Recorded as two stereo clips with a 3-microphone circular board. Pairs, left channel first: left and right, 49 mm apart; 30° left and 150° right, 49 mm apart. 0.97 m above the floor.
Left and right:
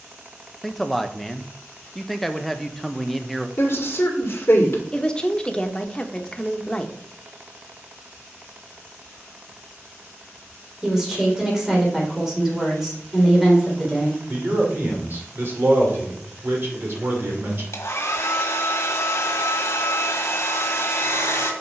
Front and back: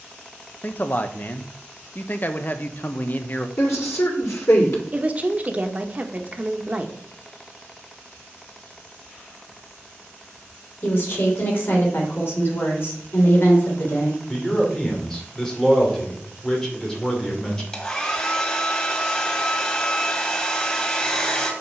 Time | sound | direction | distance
0.6 | a man speaking | 5° left | 0.7 m
3.6 | a woman speaking | 50° left | 2 m
4.9 | a woman speaking | 160° left | 1.0 m
10.8 | a woman speaking | 10° right | 3 m
14.3 | a man speaking | 45° right | 2.5 m
17.7 | a hair dryer | 105° left | 1.6 m